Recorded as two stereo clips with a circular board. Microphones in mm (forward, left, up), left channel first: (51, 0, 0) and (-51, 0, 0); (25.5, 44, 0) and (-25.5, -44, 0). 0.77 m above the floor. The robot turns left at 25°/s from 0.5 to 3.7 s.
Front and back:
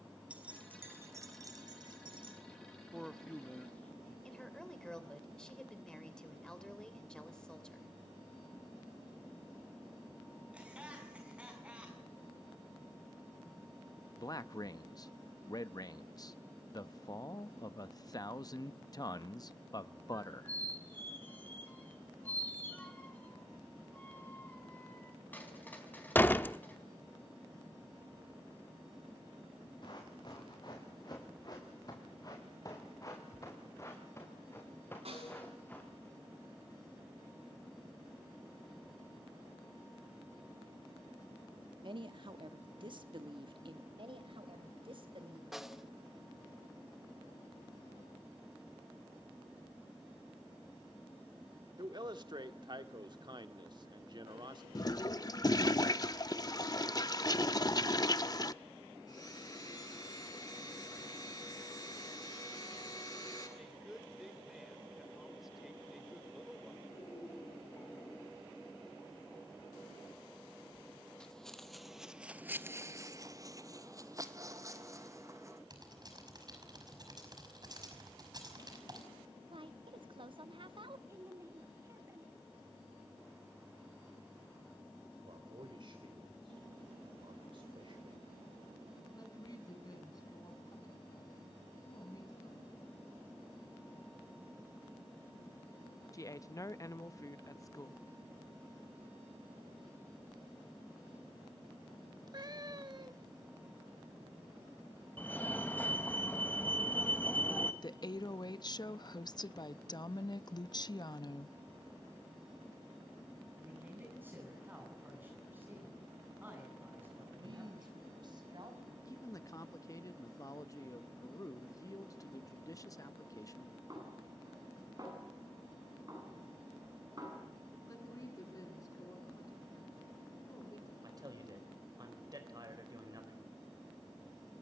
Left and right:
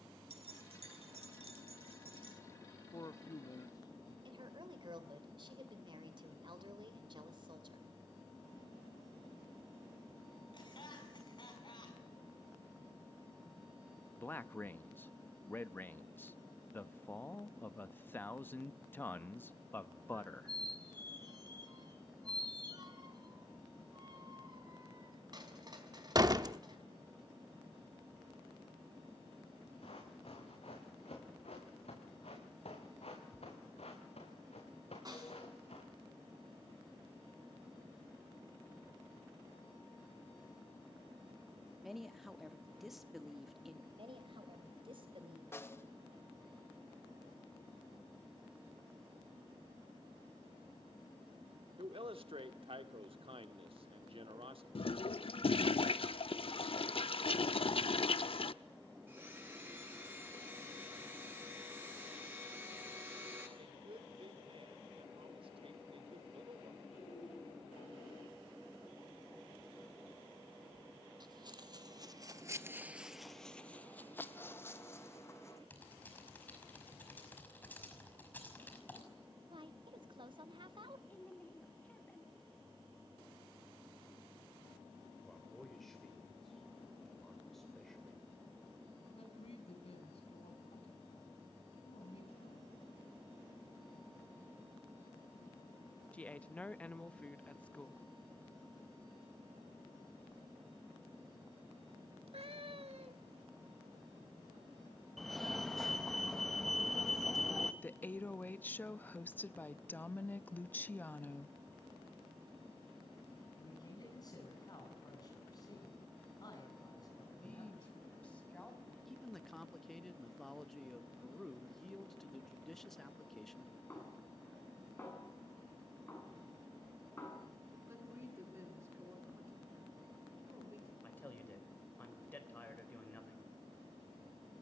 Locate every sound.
0.3 s keys jangling: 100° right, 3 m; by 2.4 s 150° right, 3 m
2.9 s a man speaking: 90° left, 0.6 m; by 4.2 s 70° left, 0.6 m
4.2 s a woman speaking: 80° right, 3 m
10.5 s laughter: 100° left, 7 m
14.2 s a man speaking: 5° left, 0.8 m
20.1 s a squeak: 70° right, 4 m
26.1 s a door slam: 70° right, 0.9 m
29.8 s running footsteps: 45° left, 8.5 m; by 35.9 s 75° left, 6 m
35.0 s a snare drum: 170° right, 6.5 m
41.8 s a woman speaking: 155° left, 1.4 m
44.0 s a woman speaking: 150° right, 3 m
45.5 s a snare drum: 95° left, 1.1 m
51.8 s a man speaking: 140° right, 1.6 m
54.8 s a toilet flushing: 45° left, 0.7 m
59.1 s a blender: 50° right, 8 m
63.6 s a woman speaking: 95° right, 2 m
66.9 s a woman speaking: 65° left, 8 m
71.2 s footsteps: 80° right, 1.5 m; by 75.6 s 120° left, 2.5 m
75.7 s typing on a keyboard: 135° left, 5.5 m
79.5 s a woman speaking: 150° right, 1.0 m
81.1 s a woman speaking: 130° left, 1.3 m
85.2 s a man speaking: 150° left, 3 m
89.1 s a woman speaking: 50° left, 7 m
96.1 s a woman speaking: 5° right, 0.5 m
102.3 s a cat meowing: 135° right, 1.6 m
105.2 s a fire alarm: 20° right, 1.4 m
107.8 s a woman speaking: straight ahead, 0.5 m
113.5 s a man speaking: 110° left, 9 m
117.3 s a woman speaking: 140° left, 5.5 m
119.0 s a man speaking: 25° right, 0.9 m
123.9 s a snare drum: 130° left, 7.5 m
127.8 s a woman speaking: 55° right, 8.5 m
131.0 s a man speaking: 130° left, 3.5 m